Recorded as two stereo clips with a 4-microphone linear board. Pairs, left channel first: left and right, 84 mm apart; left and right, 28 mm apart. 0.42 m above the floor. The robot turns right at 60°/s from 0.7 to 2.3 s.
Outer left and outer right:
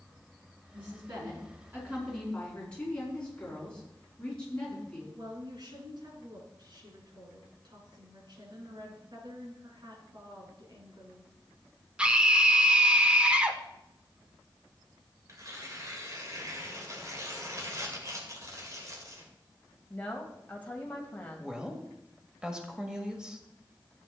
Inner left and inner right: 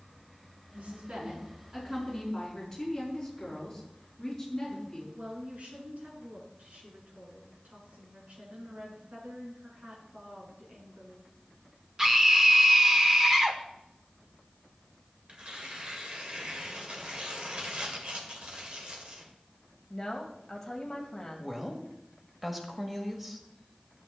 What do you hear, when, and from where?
0.7 s a woman speaking: 80° right, 5 m; by 5.0 s 15° left, 5 m
5.2 s a woman speaking: 55° right (ahead or behind), 4.5 m
12.0 s a scream: 15° right (ahead or behind), 0.8 m
15.3 s tearing paper: 40° right (ahead or behind), 1.9 m
19.9 s a woman speaking: 20° left (ahead or behind), 1.7 m
21.4 s a woman speaking: 10° right (ahead or behind), 1.7 m